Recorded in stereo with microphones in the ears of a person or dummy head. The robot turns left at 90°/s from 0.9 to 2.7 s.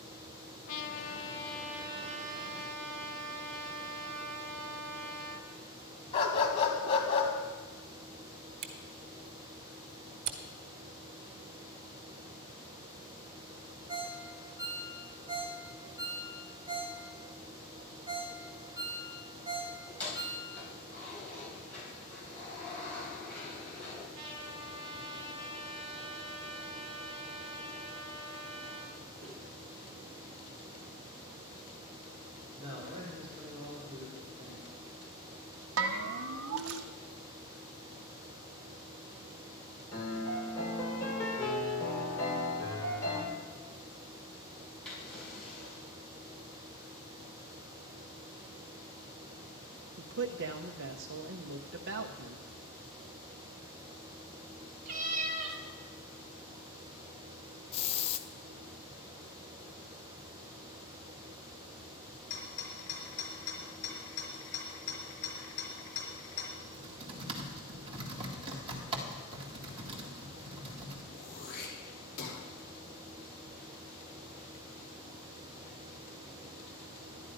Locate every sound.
0.7 s a trumpet: 60° left, 0.8 m; by 5.5 s 100° right, 0.8 m
6.1 s a dog barking: 35° left (ahead or behind), 2.0 m
8.6 s a camera shutter: 55° right (ahead or behind), 1.1 m
13.9 s a ringtone: 25° right (ahead or behind), 3 m
19.9 s keys jangling: 10° left (ahead or behind), 5.5 m
24.1 s a trumpet: 25° right (ahead or behind), 4 m
29.2 s footsteps: 35° right (ahead or behind), 4.5 m
32.6 s a man speaking: 35° right (ahead or behind), 3.5 m
35.8 s a bell: 70° right (ahead or behind), 0.8 m
39.9 s a piano: 15° left (ahead or behind), 4.5 m
44.9 s a drawer: 5° left (ahead or behind), 6 m
50.0 s a woman speaking: 60° right (ahead or behind), 0.6 m
54.9 s a cat meowing: 45° right (ahead or behind), 1.7 m
57.7 s a hiss: 35° left (ahead or behind), 0.7 m
62.3 s a rattle: 75° left (ahead or behind), 4 m
66.6 s typing on a keyboard: 30° right (ahead or behind), 1.8 m
71.1 s throat clearing: 55° left (ahead or behind), 3 m